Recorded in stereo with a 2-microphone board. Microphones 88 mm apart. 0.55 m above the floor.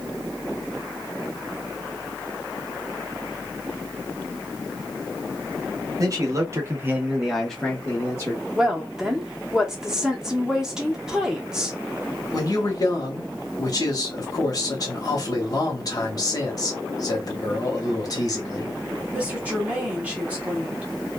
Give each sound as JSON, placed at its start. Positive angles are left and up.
{"t": 6.0, "sound": "a man speaking", "side_deg": -40, "distance_m": 1.0}
{"t": 8.6, "sound": "a woman speaking", "side_deg": -5, "distance_m": 0.8}
{"t": 12.3, "sound": "a man speaking", "side_deg": 45, "distance_m": 1.0}
{"t": 19.1, "sound": "a woman speaking", "side_deg": -15, "distance_m": 1.3}